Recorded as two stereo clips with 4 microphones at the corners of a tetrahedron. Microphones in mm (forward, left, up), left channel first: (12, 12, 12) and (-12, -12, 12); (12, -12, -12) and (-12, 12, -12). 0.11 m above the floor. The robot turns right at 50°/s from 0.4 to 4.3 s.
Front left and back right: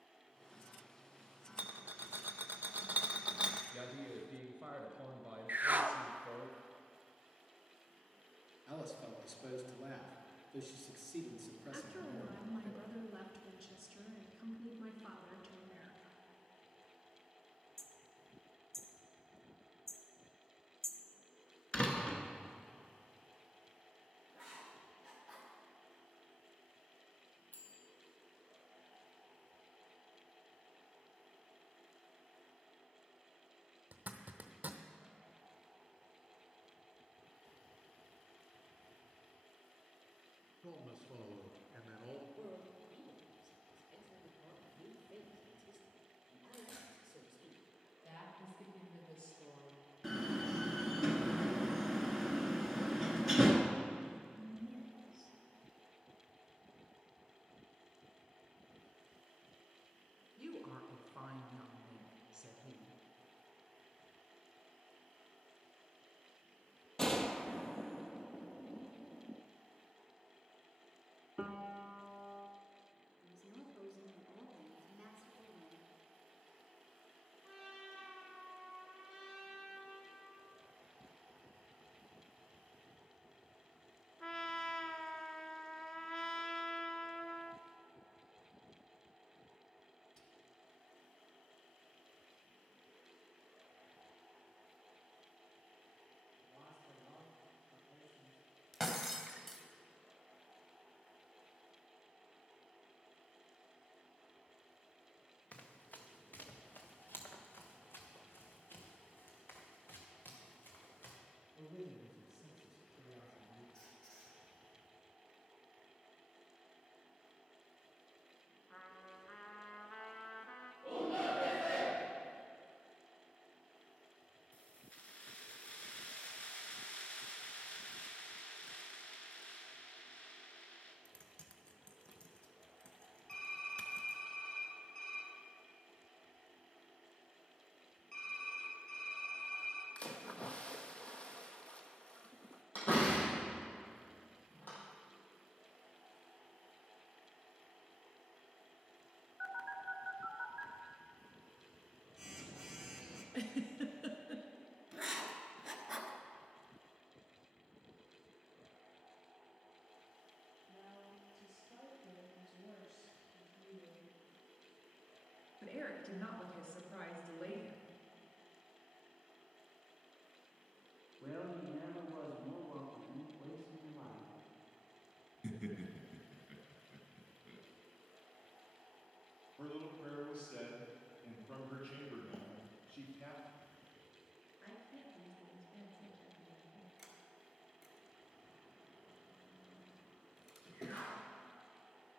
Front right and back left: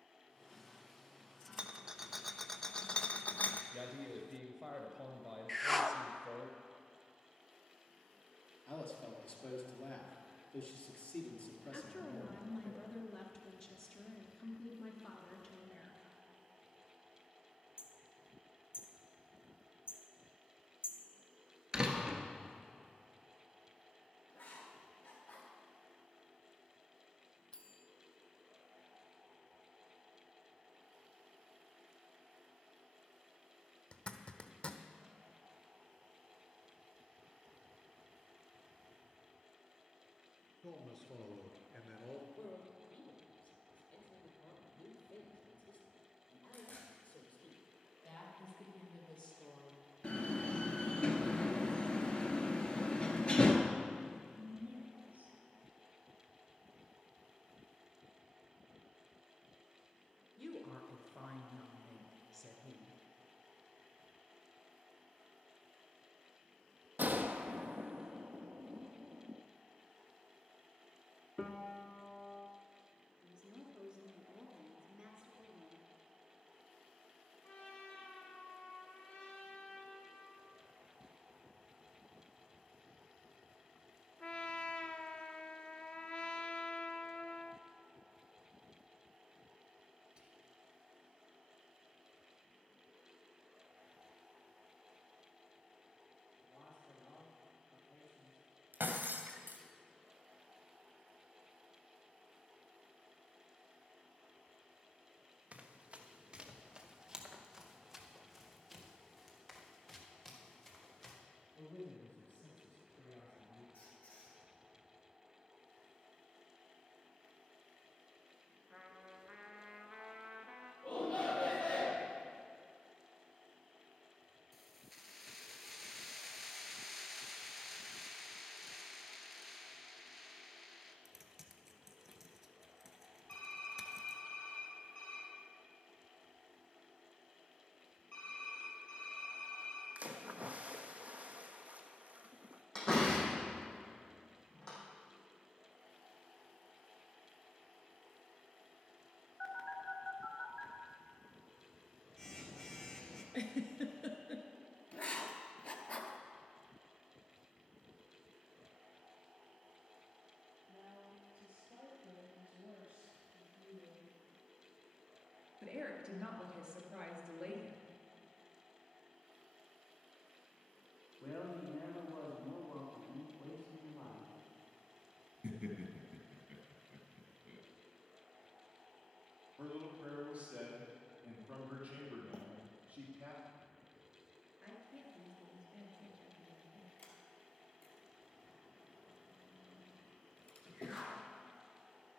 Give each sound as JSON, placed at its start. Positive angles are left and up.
{"t": 1.6, "sound": "a rattle", "azimuth_deg": -170, "distance_m": 0.7}
{"t": 3.7, "sound": "a man speaking", "azimuth_deg": 175, "distance_m": 1.2}
{"t": 5.5, "sound": "a whoosh", "azimuth_deg": -130, "distance_m": 0.6}
{"t": 8.7, "sound": "a man speaking", "azimuth_deg": -45, "distance_m": 1.9}
{"t": 11.7, "sound": "a woman speaking", "azimuth_deg": -50, "distance_m": 1.3}
{"t": 17.8, "sound": "hammering", "azimuth_deg": 115, "distance_m": 0.8}
{"t": 21.7, "sound": "a door slam", "azimuth_deg": 85, "distance_m": 1.4}
{"t": 24.3, "sound": "writing", "azimuth_deg": -40, "distance_m": 4.5}
{"t": 27.5, "sound": "a bell", "azimuth_deg": 20, "distance_m": 1.1}
{"t": 33.9, "sound": "a zipper", "azimuth_deg": -100, "distance_m": 0.8}
{"t": 40.6, "sound": "a man speaking", "azimuth_deg": -110, "distance_m": 1.1}
{"t": 42.4, "sound": "a man speaking", "azimuth_deg": -55, "distance_m": 3.0}
{"t": 46.5, "sound": "tearing paper", "azimuth_deg": -30, "distance_m": 2.5}
{"t": 48.0, "sound": "a woman speaking", "azimuth_deg": -5, "distance_m": 3.0}
{"t": 50.0, "sound": "a door slam", "azimuth_deg": -50, "distance_m": 1.2}
{"t": 54.4, "sound": "a woman speaking", "azimuth_deg": 135, "distance_m": 2.0}
{"t": 60.4, "sound": "a woman speaking", "azimuth_deg": -110, "distance_m": 1.3}
{"t": 67.0, "sound": "a gunshot", "azimuth_deg": 120, "distance_m": 0.6}
{"t": 71.4, "sound": "a piano", "azimuth_deg": -100, "distance_m": 0.9}
{"t": 73.2, "sound": "a woman speaking", "azimuth_deg": 115, "distance_m": 1.4}
{"t": 77.4, "sound": "a trumpet", "azimuth_deg": -45, "distance_m": 5.0}
{"t": 84.2, "sound": "a trumpet", "azimuth_deg": -15, "distance_m": 0.5}
{"t": 90.2, "sound": "whispering", "azimuth_deg": 105, "distance_m": 1.4}
{"t": 96.4, "sound": "a man speaking", "azimuth_deg": -30, "distance_m": 3.5}
{"t": 98.7, "sound": "breaking glass", "azimuth_deg": 130, "distance_m": 2.0}
{"t": 105.5, "sound": "running footsteps", "azimuth_deg": 90, "distance_m": 1.5}
{"t": 111.5, "sound": "a man speaking", "azimuth_deg": -60, "distance_m": 3.5}
{"t": 113.7, "sound": "a squeak", "azimuth_deg": -30, "distance_m": 4.5}
{"t": 118.7, "sound": "a trumpet", "azimuth_deg": 95, "distance_m": 0.8}
{"t": 120.8, "sound": "a shout", "azimuth_deg": -20, "distance_m": 3.0}
{"t": 124.5, "sound": "keys jangling", "azimuth_deg": 45, "distance_m": 1.2}
{"t": 131.1, "sound": "typing on a keyboard", "azimuth_deg": 65, "distance_m": 0.9}
{"t": 133.3, "sound": "typing on a keyboard", "azimuth_deg": -25, "distance_m": 2.0}
{"t": 139.9, "sound": "a splash", "azimuth_deg": 95, "distance_m": 1.0}
{"t": 142.8, "sound": "a door slam", "azimuth_deg": 15, "distance_m": 4.0}
{"t": 149.4, "sound": "a phone buzzing", "azimuth_deg": -60, "distance_m": 1.6}
{"t": 153.3, "sound": "a giggle", "azimuth_deg": -15, "distance_m": 1.0}
{"t": 154.9, "sound": "writing", "azimuth_deg": -60, "distance_m": 1.2}
{"t": 160.7, "sound": "a woman speaking", "azimuth_deg": 135, "distance_m": 1.8}
{"t": 165.6, "sound": "a woman speaking", "azimuth_deg": 90, "distance_m": 1.9}
{"t": 171.2, "sound": "a man speaking", "azimuth_deg": -45, "distance_m": 5.0}
{"t": 175.4, "sound": "laughter", "azimuth_deg": 155, "distance_m": 1.7}
{"t": 179.6, "sound": "a man speaking", "azimuth_deg": 95, "distance_m": 3.0}
{"t": 182.3, "sound": "a bird", "azimuth_deg": -10, "distance_m": 1.2}
{"t": 184.6, "sound": "a woman speaking", "azimuth_deg": 95, "distance_m": 1.8}
{"t": 187.0, "sound": "a sliding door", "azimuth_deg": -50, "distance_m": 1.9}
{"t": 190.7, "sound": "a whoosh", "azimuth_deg": 50, "distance_m": 3.5}